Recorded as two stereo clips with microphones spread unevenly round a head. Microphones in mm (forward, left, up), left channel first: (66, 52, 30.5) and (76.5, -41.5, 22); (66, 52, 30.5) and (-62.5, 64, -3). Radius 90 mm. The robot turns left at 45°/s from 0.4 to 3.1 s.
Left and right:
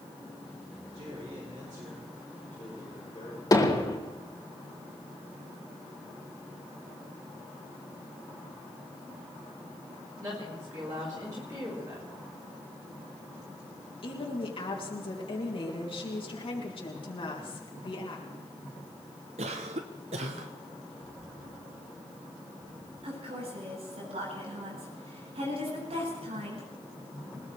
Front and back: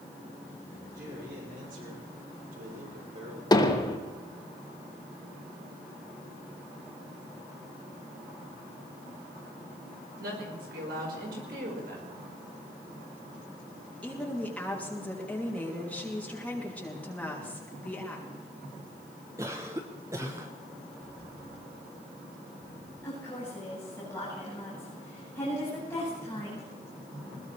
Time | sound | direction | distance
0.9 | a man speaking | 110° right | 6.5 m
3.5 | hammering | 50° left | 3 m
10.2 | a woman speaking | 155° right | 5 m
14.0 | a woman speaking | 75° left | 3 m
19.4 | a cough | 110° right | 0.9 m
21.0 | an explosion | 155° left | 6 m
23.0 | a woman speaking | 85° right | 9.5 m